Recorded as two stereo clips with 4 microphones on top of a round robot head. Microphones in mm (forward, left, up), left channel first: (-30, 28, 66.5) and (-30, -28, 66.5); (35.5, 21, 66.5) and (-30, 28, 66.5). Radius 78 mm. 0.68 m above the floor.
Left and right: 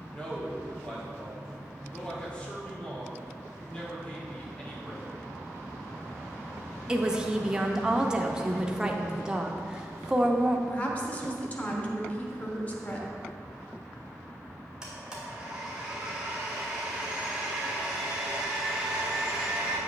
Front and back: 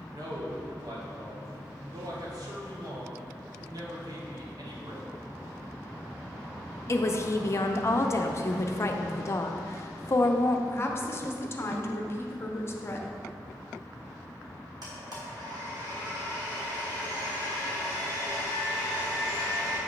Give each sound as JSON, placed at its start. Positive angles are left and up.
{"t": 0.1, "sound": "a man speaking", "azimuth_deg": 160, "distance_m": 2.0}
{"t": 6.9, "sound": "a woman speaking", "azimuth_deg": -15, "distance_m": 0.6}
{"t": 10.7, "sound": "a woman speaking", "azimuth_deg": 35, "distance_m": 1.1}
{"t": 14.8, "sound": "a blender", "azimuth_deg": -170, "distance_m": 2.0}